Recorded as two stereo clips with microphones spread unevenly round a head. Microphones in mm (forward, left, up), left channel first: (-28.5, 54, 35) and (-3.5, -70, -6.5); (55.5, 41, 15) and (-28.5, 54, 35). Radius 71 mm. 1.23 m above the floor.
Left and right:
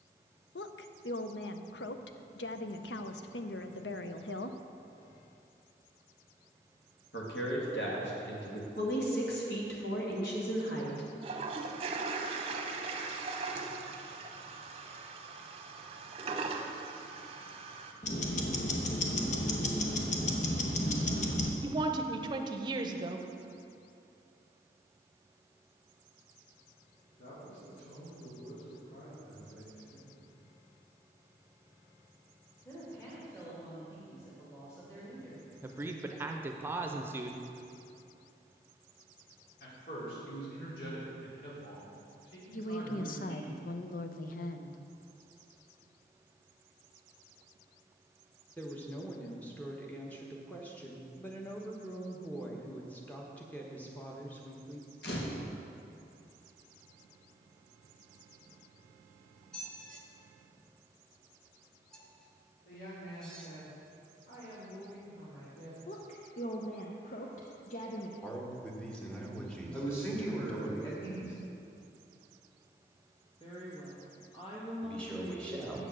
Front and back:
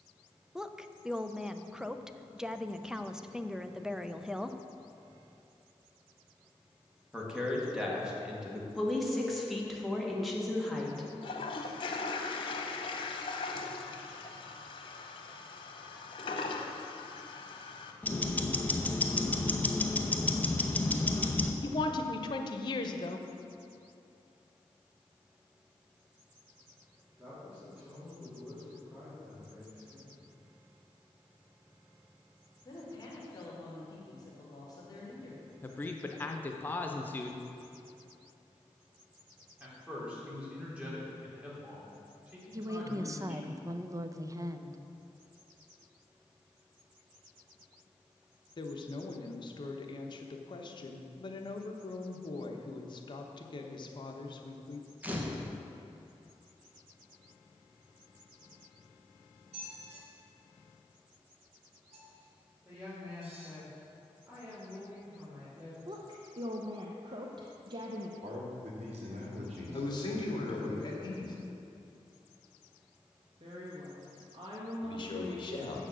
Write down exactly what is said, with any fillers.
Look, the old man croaked, jabbing a calloused finger at the burial hill. Her carriage dashed into the Fully six feet four inches in height. He wanted me twenty years ago. That was a tone the woods were crying out right then. Then a panic fell upon the Hickeys at the loss of their leader. A brief but active pause ensued. At first, he was energetic and headlong, taking He waved time me aside with one lordly hand. There was no one in the store to answer the question, but an overgrown boy who had stopped to get his father's weekly. The young man said, I am moving for my dead. Look, the old man croaked, jabbing a arc with these analogies. I was singularly at ease. Very well. I will not. Be sure you shall.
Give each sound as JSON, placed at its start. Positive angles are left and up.
{"t": 0.6, "sound": "a woman speaking", "azimuth_deg": 85, "distance_m": 0.6}
{"t": 7.1, "sound": "a man speaking", "azimuth_deg": 90, "distance_m": 2.0}
{"t": 8.8, "sound": "a woman speaking", "azimuth_deg": 80, "distance_m": 2.0}
{"t": 11.2, "sound": "a toilet flushing", "azimuth_deg": -35, "distance_m": 0.8}
{"t": 18.0, "sound": "ticking", "azimuth_deg": 65, "distance_m": 0.8}
{"t": 21.6, "sound": "a woman speaking", "azimuth_deg": -30, "distance_m": 0.7}
{"t": 27.2, "sound": "a man speaking", "azimuth_deg": 95, "distance_m": 3.5}
{"t": 32.6, "sound": "a woman speaking", "azimuth_deg": 30, "distance_m": 2.0}
{"t": 35.6, "sound": "a man speaking", "azimuth_deg": -45, "distance_m": 0.6}
{"t": 39.6, "sound": "a man speaking", "azimuth_deg": 100, "distance_m": 3.5}
{"t": 42.5, "sound": "a woman speaking", "azimuth_deg": 120, "distance_m": 0.6}
{"t": 48.6, "sound": "a woman speaking", "azimuth_deg": 20, "distance_m": 1.1}
{"t": 55.0, "sound": "a camera shutter", "azimuth_deg": 95, "distance_m": 1.3}
{"t": 59.5, "sound": "a squeak", "azimuth_deg": -175, "distance_m": 1.2}
{"t": 62.6, "sound": "a woman speaking", "azimuth_deg": 105, "distance_m": 3.0}
{"t": 65.9, "sound": "a woman speaking", "azimuth_deg": 135, "distance_m": 0.8}
{"t": 68.2, "sound": "a man speaking", "azimuth_deg": -175, "distance_m": 1.7}
{"t": 69.7, "sound": "a man speaking", "azimuth_deg": 30, "distance_m": 2.0}
{"t": 73.4, "sound": "a woman speaking", "azimuth_deg": 155, "distance_m": 1.7}
{"t": 74.8, "sound": "a man speaking", "azimuth_deg": 20, "distance_m": 1.7}